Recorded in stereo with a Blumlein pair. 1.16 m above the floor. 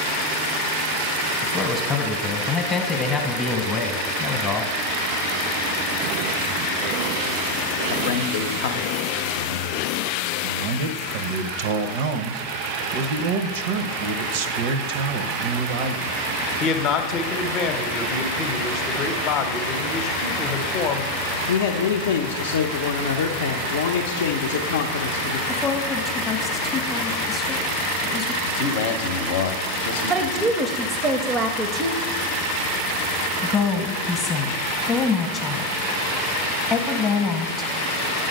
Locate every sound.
1.4 s a man speaking: 20° left, 1.0 m
7.9 s a man speaking: 55° left, 0.7 m
10.4 s a man speaking: 50° right, 0.6 m
16.6 s a man speaking: 35° left, 0.8 m
21.5 s a man speaking: 60° left, 0.5 m
25.5 s a woman speaking: 20° left, 1.0 m
28.4 s a man speaking: 50° left, 0.8 m
30.1 s a woman speaking: 20° right, 0.6 m
33.4 s a woman speaking: 20° left, 0.9 m